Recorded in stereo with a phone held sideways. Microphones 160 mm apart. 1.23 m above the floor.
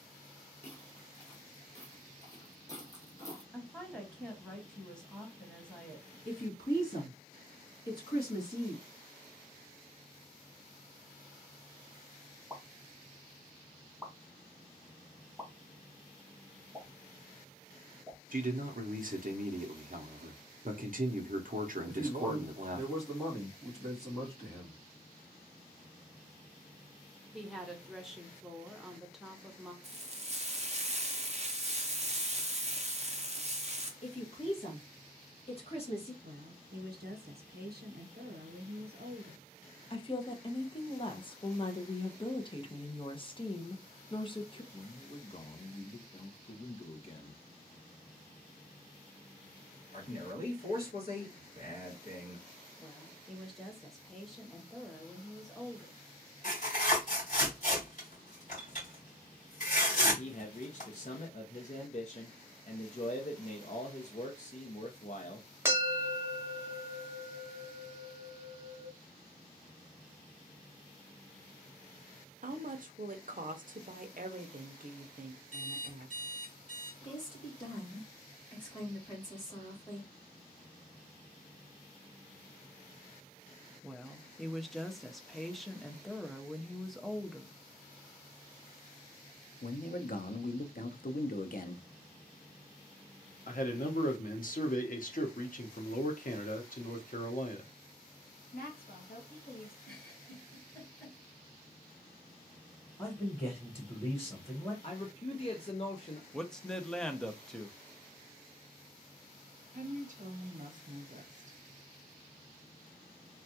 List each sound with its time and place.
0.6 s footsteps: 15° left (ahead or behind), 1.6 m
3.5 s a woman speaking: 5° left (ahead or behind), 1.4 m
6.2 s a woman speaking: 65° left (ahead or behind), 2 m
12.5 s a pop: 5° right (ahead or behind), 1.2 m
18.3 s a man speaking: 60° right (ahead or behind), 0.6 m
21.9 s a man speaking: 20° left (ahead or behind), 2 m
27.3 s a woman speaking: centre (ahead or behind), 0.9 m
29.8 s frying: 45° right (ahead or behind), 0.6 m
34.0 s a woman speaking: 35° left (ahead or behind), 1.3 m
36.2 s a woman speaking: 80° right, 0.9 m
39.9 s a woman speaking: 30° left (ahead or behind), 0.7 m
44.7 s a man speaking: 35° left (ahead or behind), 0.9 m
49.9 s a man speaking: 60° left (ahead or behind), 2.5 m
52.8 s a woman speaking: centre (ahead or behind), 1.0 m
56.4 s tearing paper: 45° left (ahead or behind), 2.5 m
60.2 s a man speaking: 50° left (ahead or behind), 0.7 m
65.7 s a bell: 15° right (ahead or behind), 1.2 m
72.4 s a woman speaking: 55° right (ahead or behind), 0.6 m
75.5 s an alarm clock: 55° left (ahead or behind), 1.5 m
77.0 s a woman speaking: 25° left (ahead or behind), 2 m
83.8 s a woman speaking: centre (ahead or behind), 0.6 m
89.6 s a man speaking: 60° left (ahead or behind), 0.6 m
93.5 s a man speaking: 60° left (ahead or behind), 0.7 m
98.5 s a woman speaking: 65° left (ahead or behind), 1.3 m
99.8 s a giggle: 25° left (ahead or behind), 2.5 m
103.0 s a man speaking: 20° left (ahead or behind), 0.9 m
104.8 s a man speaking: 40° left (ahead or behind), 0.5 m
106.3 s a man speaking: 5° left (ahead or behind), 0.5 m
109.7 s a woman speaking: 50° right (ahead or behind), 0.9 m